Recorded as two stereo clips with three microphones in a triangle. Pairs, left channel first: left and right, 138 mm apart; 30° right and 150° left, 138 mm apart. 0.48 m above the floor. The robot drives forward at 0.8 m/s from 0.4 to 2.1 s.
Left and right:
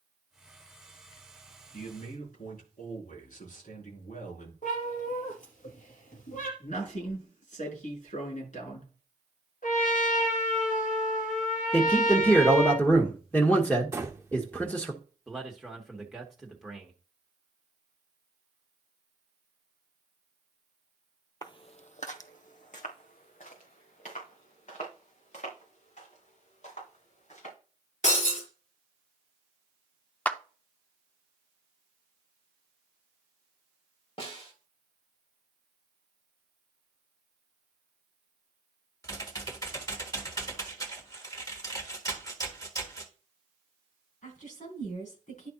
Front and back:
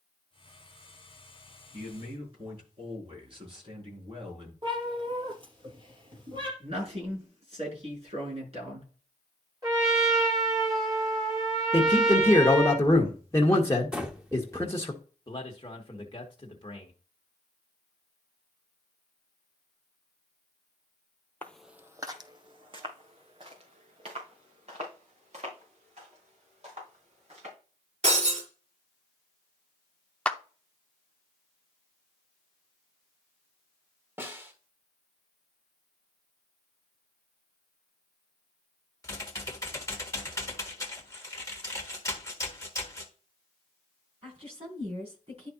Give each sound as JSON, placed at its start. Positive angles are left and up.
{"t": 1.7, "sound": "a man speaking", "azimuth_deg": 100, "distance_m": 5.0}
{"t": 4.6, "sound": "a cat meowing", "azimuth_deg": 100, "distance_m": 3.5}
{"t": 6.6, "sound": "a man speaking", "azimuth_deg": 110, "distance_m": 5.5}
{"t": 9.6, "sound": "a trumpet", "azimuth_deg": 90, "distance_m": 3.5}
{"t": 11.7, "sound": "a man speaking", "azimuth_deg": 20, "distance_m": 1.3}
{"t": 13.9, "sound": "breathing", "azimuth_deg": -135, "distance_m": 0.9}
{"t": 15.3, "sound": "a man speaking", "azimuth_deg": -5, "distance_m": 1.2}
{"t": 21.4, "sound": "footsteps", "azimuth_deg": 40, "distance_m": 0.6}
{"t": 28.0, "sound": "breaking glass", "azimuth_deg": 115, "distance_m": 5.0}
{"t": 30.2, "sound": "a clap", "azimuth_deg": 35, "distance_m": 0.5}
{"t": 34.2, "sound": "a snare drum", "azimuth_deg": 85, "distance_m": 1.8}
{"t": 39.0, "sound": "typing on a keyboard", "azimuth_deg": 30, "distance_m": 1.3}
{"t": 44.2, "sound": "a woman speaking", "azimuth_deg": 110, "distance_m": 4.0}